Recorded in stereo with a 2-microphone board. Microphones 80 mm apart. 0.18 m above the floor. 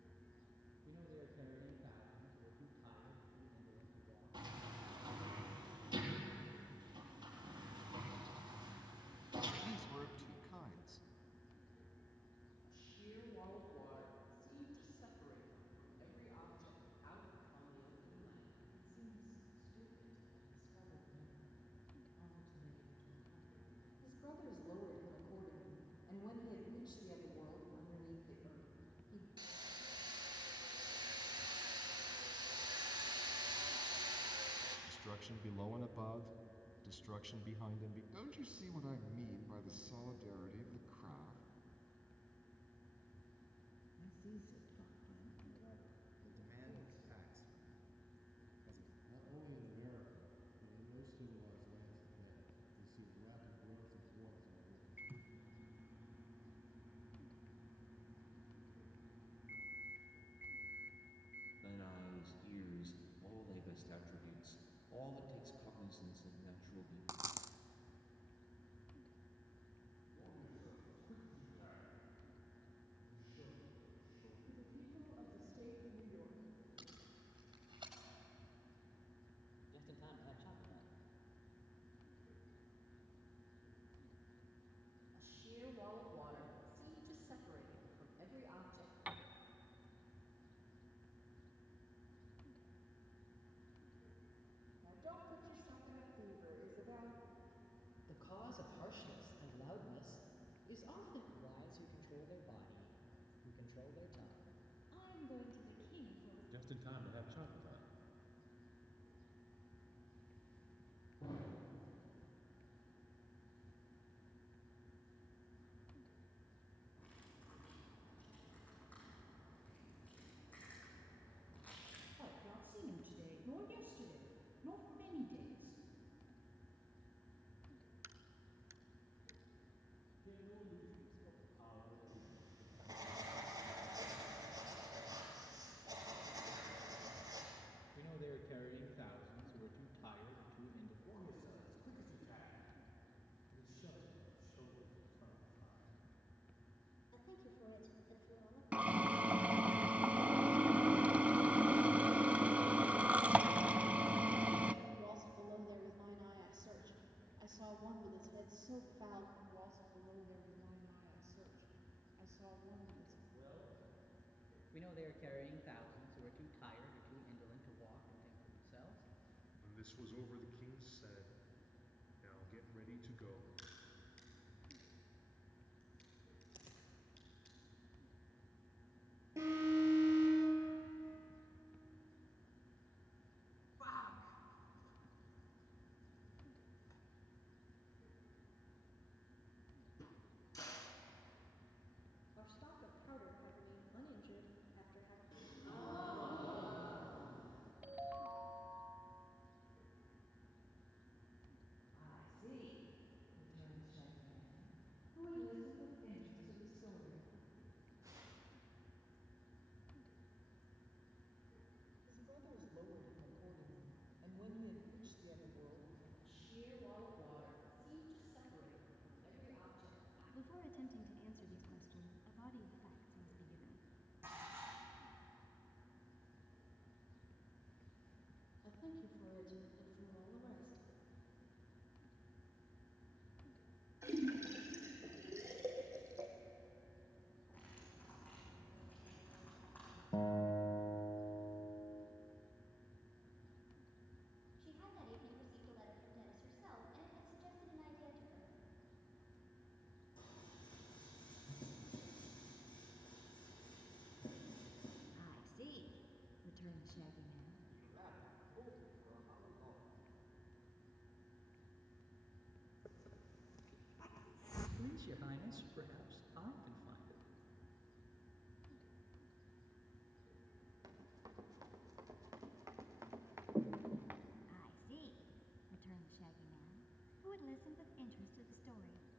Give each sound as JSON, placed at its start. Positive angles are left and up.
{"t": 0.8, "sound": "a man speaking", "side_deg": -65, "distance_m": 3.0}
{"t": 4.3, "sound": "a sliding door", "side_deg": -75, "distance_m": 4.5}
{"t": 9.6, "sound": "a man speaking", "side_deg": 0, "distance_m": 1.0}
{"t": 12.6, "sound": "a woman speaking", "side_deg": 60, "distance_m": 8.5}
{"t": 18.7, "sound": "a woman speaking", "side_deg": 20, "distance_m": 6.0}
{"t": 24.0, "sound": "a woman speaking", "side_deg": 60, "distance_m": 6.5}
{"t": 29.4, "sound": "hammering", "side_deg": -65, "distance_m": 2.5}
{"t": 34.9, "sound": "a man speaking", "side_deg": 0, "distance_m": 1.1}
{"t": 38.1, "sound": "a man speaking", "side_deg": -15, "distance_m": 1.6}
{"t": 44.0, "sound": "a man speaking", "side_deg": 55, "distance_m": 3.0}
{"t": 46.2, "sound": "a man speaking", "side_deg": -35, "distance_m": 3.0}
{"t": 49.1, "sound": "a man speaking", "side_deg": -50, "distance_m": 3.5}
{"t": 55.0, "sound": "a microwave", "side_deg": -25, "distance_m": 1.4}
{"t": 61.6, "sound": "a man speaking", "side_deg": 60, "distance_m": 3.0}
{"t": 67.1, "sound": "a dropped coin", "side_deg": -45, "distance_m": 0.5}
{"t": 70.1, "sound": "a man speaking", "side_deg": 80, "distance_m": 9.5}
{"t": 74.5, "sound": "a woman speaking", "side_deg": -45, "distance_m": 9.5}
{"t": 76.8, "sound": "tape being pulled", "side_deg": -85, "distance_m": 6.0}
{"t": 79.7, "sound": "a man speaking", "side_deg": 65, "distance_m": 4.0}
{"t": 85.1, "sound": "a woman speaking", "side_deg": -30, "distance_m": 6.0}
{"t": 89.1, "sound": "a piano", "side_deg": -15, "distance_m": 0.9}
{"t": 94.8, "sound": "a woman speaking", "side_deg": -75, "distance_m": 7.5}
{"t": 98.1, "sound": "a woman speaking", "side_deg": 70, "distance_m": 4.5}
{"t": 101.3, "sound": "a man speaking", "side_deg": 65, "distance_m": 3.0}
{"t": 104.9, "sound": "a woman speaking", "side_deg": 65, "distance_m": 4.0}
{"t": 106.5, "sound": "a man speaking", "side_deg": -65, "distance_m": 3.0}
{"t": 111.2, "sound": "a thud", "side_deg": 80, "distance_m": 10.0}
{"t": 117.0, "sound": "cutlery clinking", "side_deg": 20, "distance_m": 6.0}
{"t": 122.2, "sound": "a woman speaking", "side_deg": -25, "distance_m": 3.5}
{"t": 128.0, "sound": "a crack", "side_deg": -35, "distance_m": 0.7}
{"t": 130.2, "sound": "a man speaking", "side_deg": 80, "distance_m": 7.0}
{"t": 132.1, "sound": "writing", "side_deg": -55, "distance_m": 4.0}
{"t": 137.9, "sound": "a man speaking", "side_deg": 55, "distance_m": 3.0}
{"t": 141.0, "sound": "a man speaking", "side_deg": 80, "distance_m": 7.0}
{"t": 147.1, "sound": "a woman speaking", "side_deg": 70, "distance_m": 4.5}
{"t": 148.7, "sound": "a drill", "side_deg": -20, "distance_m": 0.7}
{"t": 154.8, "sound": "a woman speaking", "side_deg": -60, "distance_m": 4.0}
{"t": 159.3, "sound": "a woman speaking", "side_deg": -35, "distance_m": 5.0}
{"t": 163.3, "sound": "a man speaking", "side_deg": -55, "distance_m": 7.5}
{"t": 164.7, "sound": "a man speaking", "side_deg": 20, "distance_m": 3.0}
{"t": 169.6, "sound": "a man speaking", "side_deg": 15, "distance_m": 2.5}
{"t": 173.6, "sound": "a crack", "side_deg": 15, "distance_m": 5.0}
{"t": 176.6, "sound": "a finger snap", "side_deg": 70, "distance_m": 4.0}
{"t": 179.4, "sound": "an alarm", "side_deg": -35, "distance_m": 6.5}
{"t": 183.8, "sound": "a shout", "side_deg": 45, "distance_m": 1.8}
{"t": 190.0, "sound": "a crack", "side_deg": 45, "distance_m": 2.0}
{"t": 192.4, "sound": "a woman speaking", "side_deg": 65, "distance_m": 4.0}
{"t": 195.3, "sound": "a gasp", "side_deg": 60, "distance_m": 3.0}
{"t": 197.8, "sound": "a ringtone", "side_deg": -25, "distance_m": 1.9}
{"t": 201.9, "sound": "a woman speaking", "side_deg": 50, "distance_m": 7.5}
{"t": 208.0, "sound": "tearing paper", "side_deg": -40, "distance_m": 9.5}
{"t": 212.1, "sound": "a woman speaking", "side_deg": -70, "distance_m": 5.5}
{"t": 216.2, "sound": "a woman speaking", "side_deg": 5, "distance_m": 5.5}
{"t": 220.3, "sound": "a woman speaking", "side_deg": 25, "distance_m": 1.6}
{"t": 224.2, "sound": "dishes clattering", "side_deg": -25, "distance_m": 5.5}
{"t": 228.6, "sound": "a woman speaking", "side_deg": 65, "distance_m": 6.0}
{"t": 234.0, "sound": "a splash", "side_deg": -35, "distance_m": 3.0}
{"t": 237.5, "sound": "cutlery clinking", "side_deg": 20, "distance_m": 6.5}
{"t": 240.1, "sound": "a guitar", "side_deg": 65, "distance_m": 2.5}
{"t": 244.6, "sound": "a woman speaking", "side_deg": -5, "distance_m": 8.0}
{"t": 250.2, "sound": "scissors", "side_deg": 75, "distance_m": 6.0}
{"t": 255.2, "sound": "a woman speaking", "side_deg": 50, "distance_m": 2.5}
{"t": 257.7, "sound": "a man speaking", "side_deg": -80, "distance_m": 7.5}
{"t": 262.9, "sound": "a hiss", "side_deg": 50, "distance_m": 2.0}
{"t": 264.8, "sound": "a man speaking", "side_deg": -55, "distance_m": 2.5}
{"t": 270.8, "sound": "running footsteps", "side_deg": -50, "distance_m": 3.0}
{"t": 274.5, "sound": "a woman speaking", "side_deg": 25, "distance_m": 1.0}